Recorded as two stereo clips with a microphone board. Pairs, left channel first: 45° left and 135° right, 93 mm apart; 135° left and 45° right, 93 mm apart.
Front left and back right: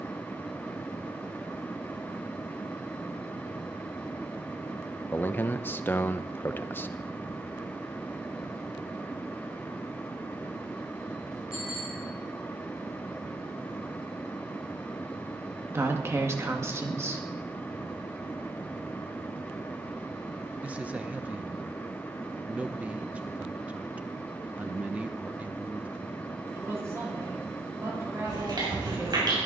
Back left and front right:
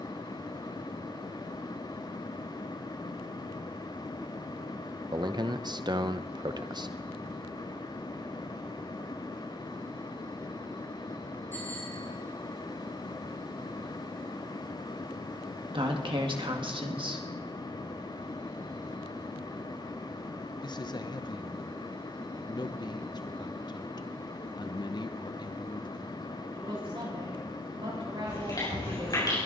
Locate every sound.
5.1 s a man speaking: 20° right, 0.7 m
11.5 s a bicycle bell: 155° right, 6.5 m
15.7 s a woman speaking: 70° right, 1.8 m
20.6 s a man speaking: 155° left, 0.9 m
26.5 s a man speaking: 75° right, 6 m
28.3 s chewing: 175° right, 7.5 m